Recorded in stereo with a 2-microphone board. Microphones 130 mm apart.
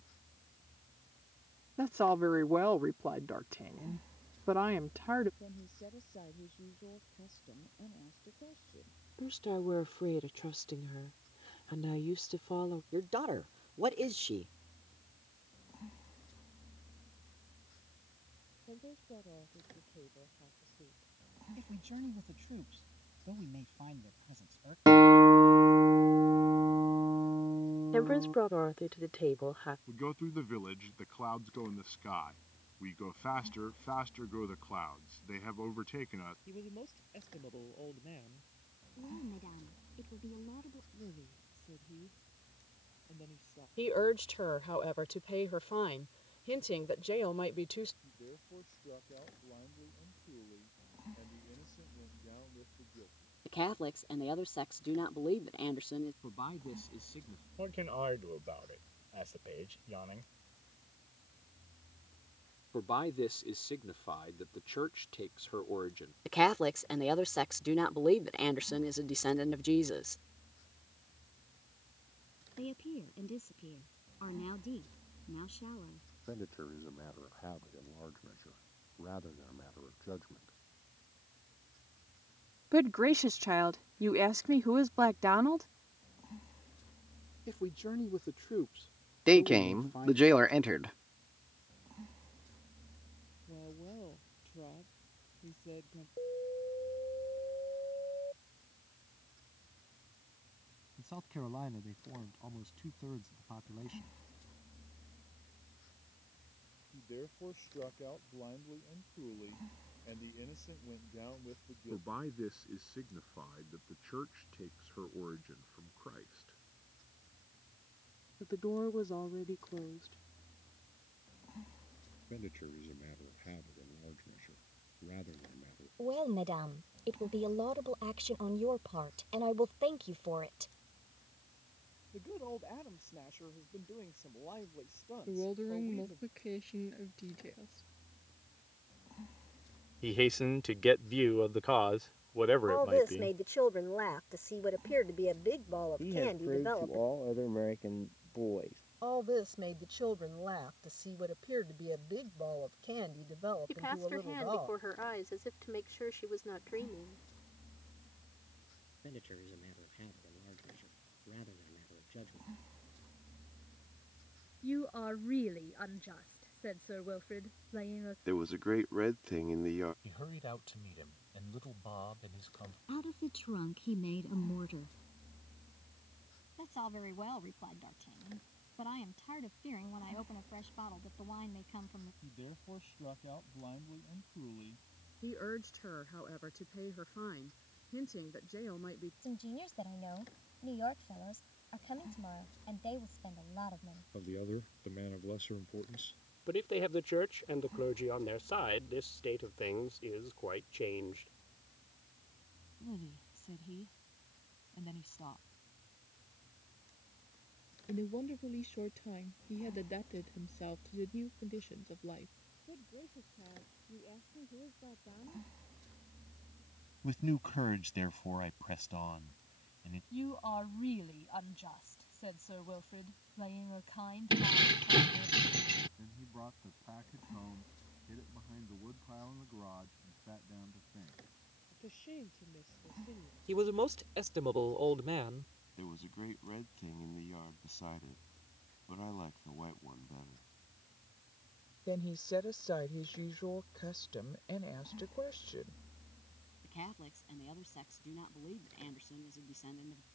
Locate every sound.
1.8 s a woman speaking: 20° right (ahead or behind)
5.4 s a woman speaking: 90° left
9.2 s a woman speaking: 45° left (ahead or behind)
12.9 s a man speaking: 50° right (ahead or behind)
18.7 s a woman speaking: 45° left (ahead or behind)
21.6 s a man speaking: 65° right (ahead or behind)
24.9 s a guitar: 30° right (ahead or behind)
27.9 s a woman speaking: 10° left (ahead or behind)
29.9 s a man speaking: 10° left (ahead or behind)
36.5 s a man speaking: 80° left
39.0 s a woman speaking: 80° left
40.9 s a woman speaking: 70° left (ahead or behind)
43.8 s a woman speaking: 50° left (ahead or behind)
48.0 s a man speaking: 80° left
53.5 s a woman speaking: 40° left (ahead or behind)
56.2 s a man speaking: 50° left (ahead or behind)
57.6 s a man speaking: 60° right (ahead or behind)
62.7 s a man speaking: 45° left (ahead or behind)
66.2 s a woman speaking: centre (ahead or behind)
72.6 s a woman speaking: 55° left (ahead or behind)
76.3 s a man speaking: 20° left (ahead or behind)
82.7 s a woman speaking: 25° right (ahead or behind)
87.5 s a man speaking: 45° left (ahead or behind)
89.3 s a man speaking: 10° right (ahead or behind)
93.5 s a woman speaking: 50° left (ahead or behind)
96.2 s an alarm: 75° left (ahead or behind)
101.0 s a man speaking: 5° right (ahead or behind)
106.9 s a man speaking: 25° left (ahead or behind)
111.9 s a man speaking: 5° right (ahead or behind)
118.4 s a woman speaking: 30° left (ahead or behind)
122.3 s a man speaking: 75° left (ahead or behind)
126.0 s a woman speaking: 50° right (ahead or behind)
132.1 s a woman speaking: 20° left (ahead or behind)
135.3 s a woman speaking: centre (ahead or behind)
140.0 s a man speaking: centre (ahead or behind)
142.7 s a woman speaking: 20° left (ahead or behind)
146.0 s a man speaking: 20° left (ahead or behind)
149.0 s a woman speaking: 35° right (ahead or behind)
153.7 s a woman speaking: 25° left (ahead or behind)
159.0 s a man speaking: 65° left (ahead or behind)
164.6 s a woman speaking: 10° left (ahead or behind)
168.3 s a man speaking: 5° right (ahead or behind)
170.0 s a man speaking: 45° left (ahead or behind)
172.9 s a woman speaking: 45° left (ahead or behind)
176.6 s a woman speaking: 55° left (ahead or behind)
182.2 s a man speaking: 55° left (ahead or behind)
185.2 s a woman speaking: 25° left (ahead or behind)
189.2 s a woman speaking: 45° left (ahead or behind)
194.1 s a man speaking: 80° left
196.5 s a man speaking: 50° left (ahead or behind)
202.8 s a woman speaking: 50° left (ahead or behind)
207.9 s a woman speaking: 65° left (ahead or behind)
212.7 s a woman speaking: 45° left (ahead or behind)
217.0 s a man speaking: 70° left (ahead or behind)
220.1 s a woman speaking: 50° left (ahead or behind)
224.3 s keys jangling: 40° right (ahead or behind)
226.0 s a man speaking: 15° right (ahead or behind)
231.7 s a woman speaking: 85° left
233.5 s a man speaking: 55° right (ahead or behind)
235.8 s a man speaking: 55° left (ahead or behind)
241.9 s a woman speaking: 35° left (ahead or behind)
246.6 s a woman speaking: 65° left (ahead or behind)